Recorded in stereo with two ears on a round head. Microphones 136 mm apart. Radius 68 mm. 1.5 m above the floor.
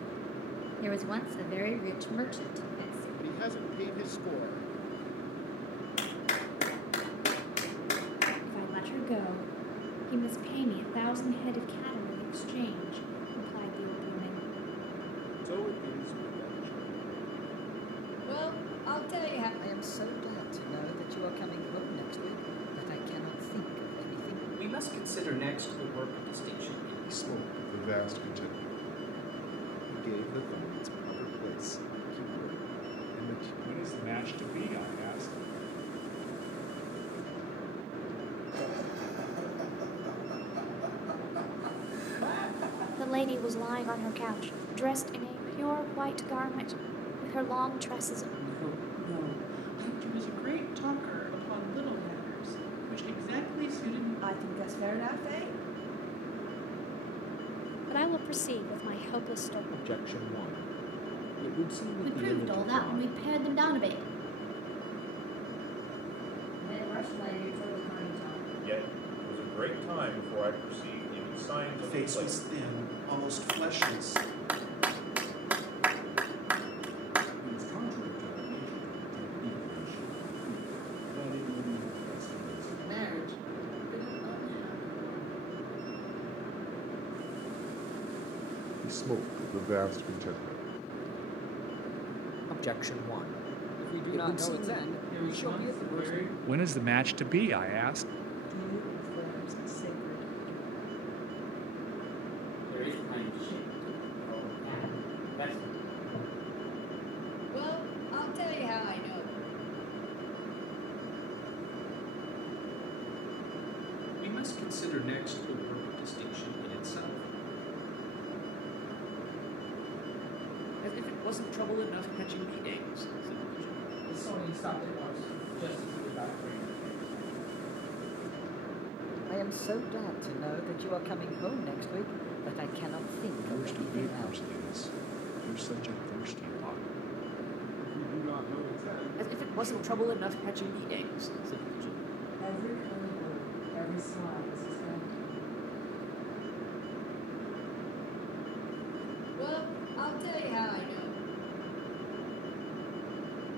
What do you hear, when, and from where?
0.8 s a woman speaking: 15° right (ahead or behind), 1.8 m; by 3.1 s 45° left (ahead or behind), 3 m
3.2 s a man speaking: 65° left (ahead or behind), 0.7 m
6.0 s a clap: 50° left (ahead or behind), 4 m
8.5 s a woman speaking: 50° left (ahead or behind), 2 m
15.4 s a man speaking: 15° left (ahead or behind), 0.8 m
18.3 s a woman speaking: 35° left (ahead or behind), 2 m
19.6 s a man speaking: 60° left (ahead or behind), 1.3 m
24.6 s a man speaking: 15° right (ahead or behind), 4.5 m
27.1 s a man speaking: 65° left (ahead or behind), 2.5 m
29.9 s a man speaking: 70° left (ahead or behind), 1.2 m
33.6 s a man speaking: 45° right (ahead or behind), 3.5 m
38.5 s laughter: 85° right, 3 m
43.0 s a woman speaking: centre (ahead or behind), 1.2 m
48.4 s a woman speaking: 30° right (ahead or behind), 4 m
50.0 s a woman speaking: 75° right (ahead or behind), 4 m
54.2 s a woman speaking: 50° right (ahead or behind), 1.8 m
57.9 s a woman speaking: 50° left (ahead or behind), 0.6 m
59.7 s a man speaking: 35° left (ahead or behind), 0.7 m
62.0 s a woman speaking: 85° right, 3 m
66.6 s a woman speaking: 10° left (ahead or behind), 10 m
68.6 s a man speaking: 15° right (ahead or behind), 9 m
71.8 s a man speaking: 75° right (ahead or behind), 4 m
73.5 s a clap: 10° right (ahead or behind), 2.5 m
77.4 s a man speaking: 20° right (ahead or behind), 2.5 m
82.8 s a woman speaking: 25° right (ahead or behind), 4.5 m
88.8 s a man speaking: 15° right (ahead or behind), 0.6 m
92.5 s a man speaking: 25° left (ahead or behind), 1.0 m
93.8 s a man speaking: 30° left (ahead or behind), 1.1 m
95.1 s a woman speaking: 60° right (ahead or behind), 3.5 m
96.5 s a man speaking: 70° right (ahead or behind), 0.5 m
98.5 s a woman speaking: 85° left, 2.5 m
102.7 s a man speaking: 25° left (ahead or behind), 9.5 m
104.7 s a crack: 50° left (ahead or behind), 1.1 m
107.5 s a woman speaking: 45° left (ahead or behind), 2.5 m
114.2 s a man speaking: 80° left, 4 m
120.8 s a man speaking: 55° left (ahead or behind), 2 m
124.1 s a man speaking: 5° left (ahead or behind), 9 m
129.3 s a man speaking: 10° left (ahead or behind), 1.2 m
133.4 s a man speaking: 5° right (ahead or behind), 2.5 m
137.8 s a man speaking: 40° right (ahead or behind), 1.2 m
139.2 s a man speaking: 20° right (ahead or behind), 1.3 m
142.4 s a woman speaking: 15° left (ahead or behind), 10 m
149.4 s a woman speaking: 35° left (ahead or behind), 5.5 m